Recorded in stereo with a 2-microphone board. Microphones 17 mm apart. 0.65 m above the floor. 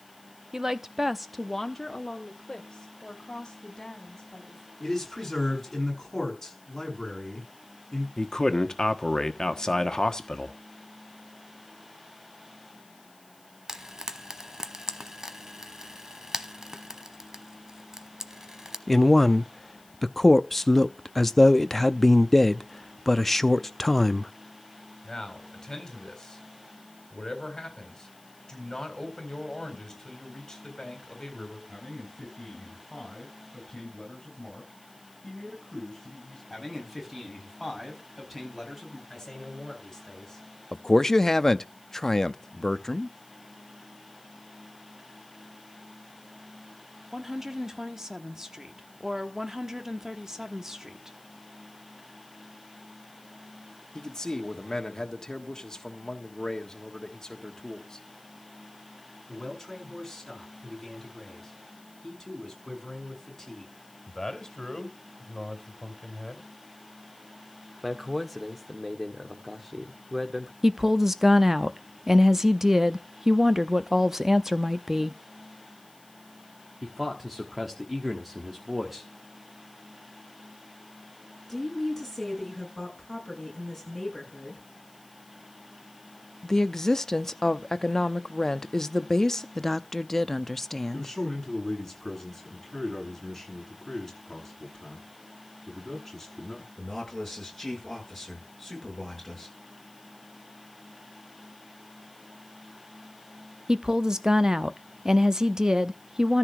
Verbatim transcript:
He liked best to wander along the cliffs or across the downs by the... It is preserved in the court library. In... He couldn't operate outside a hospital. In one, the corpse looked as though it had been dead but a short time. Now, attend to this. Whatever happens, do not open your oranges till you reach the bank of a river. Having in fifteen eighty-five obtained letters of marque, he made a cruise to the east. Having in fifteen eighty-five obtained letters of marque. I say no more of these things. Of course you haven't, triumphed Bertram. one hundred twenty-seventh Street, or one hundred thirty-seventh Street. He could see where the men had had to tear bushes from among the graves in order to insert their tools. The well-trained horse stopped and began to graze. He too was quivering with fatigue. That is true, acknowledged the Pumpkinhead. By coincidence, the maiden of Akashi, who had been... He pulled his gun out, and as he did, he wondered what Ulf's answer might be. He fought to suppress the eagerness in his voice. Do you mean to say that you have bought property in this neighborhood? The existence of economic rent is the base. The doctor did understand. He was shown into the lady's presence and carried out his mission with the greatest possible tact. But the Duchess could not. The Nautilus's chief officer supervised us. He pulled his gun out, and as he did, he wanted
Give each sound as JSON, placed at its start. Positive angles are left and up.
{"t": 0.5, "sound": "a woman speaking", "side_deg": -30, "distance_m": 0.8}
{"t": 4.8, "sound": "a man speaking", "side_deg": 15, "distance_m": 6.5}
{"t": 8.2, "sound": "a man speaking", "side_deg": 35, "distance_m": 1.2}
{"t": 13.7, "sound": "frying", "side_deg": -25, "distance_m": 0.8}
{"t": 18.9, "sound": "a man speaking", "side_deg": 10, "distance_m": 0.5}
{"t": 25.0, "sound": "a man speaking", "side_deg": 30, "distance_m": 4.0}
{"t": 31.7, "sound": "a man speaking", "side_deg": 25, "distance_m": 6.0}
{"t": 36.5, "sound": "a man speaking", "side_deg": -10, "distance_m": 5.0}
{"t": 39.1, "sound": "a man speaking", "side_deg": 20, "distance_m": 8.0}
{"t": 40.7, "sound": "a man speaking", "side_deg": 20, "distance_m": 0.5}
{"t": 47.1, "sound": "a woman speaking", "side_deg": -30, "distance_m": 1.3}
{"t": 54.0, "sound": "a man speaking", "side_deg": 30, "distance_m": 1.5}
{"t": 59.3, "sound": "a man speaking", "side_deg": 15, "distance_m": 6.0}
{"t": 64.1, "sound": "a man speaking", "side_deg": 30, "distance_m": 2.5}
{"t": 67.8, "sound": "a man speaking", "side_deg": 0, "distance_m": 1.5}
{"t": 70.6, "sound": "a woman speaking", "side_deg": -20, "distance_m": 0.6}
{"t": 76.8, "sound": "a man speaking", "side_deg": -10, "distance_m": 1.4}
{"t": 81.5, "sound": "a woman speaking", "side_deg": 5, "distance_m": 6.5}
{"t": 86.4, "sound": "a woman speaking", "side_deg": 20, "distance_m": 0.6}
{"t": 89.5, "sound": "a woman speaking", "side_deg": 15, "distance_m": 0.6}
{"t": 90.9, "sound": "a man speaking", "side_deg": 5, "distance_m": 9.0}
{"t": 96.8, "sound": "a man speaking", "side_deg": 0, "distance_m": 8.0}
{"t": 103.7, "sound": "a woman speaking", "side_deg": -35, "distance_m": 0.6}